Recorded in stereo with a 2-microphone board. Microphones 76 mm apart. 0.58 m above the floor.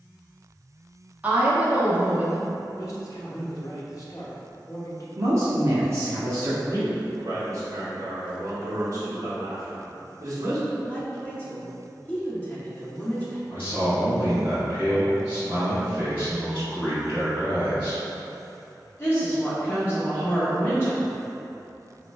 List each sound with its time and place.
1.2 s a woman speaking: 20° right (ahead or behind), 0.8 m
2.8 s a man speaking: 45° left (ahead or behind), 0.9 m
5.2 s a man speaking: 40° right (ahead or behind), 0.9 m
6.6 s a man speaking: 45° right (ahead or behind), 2.0 m
10.9 s a woman speaking: 20° left (ahead or behind), 1.2 m
13.5 s a man speaking: 20° right (ahead or behind), 1.8 m
19.0 s a woman speaking: 25° left (ahead or behind), 1.7 m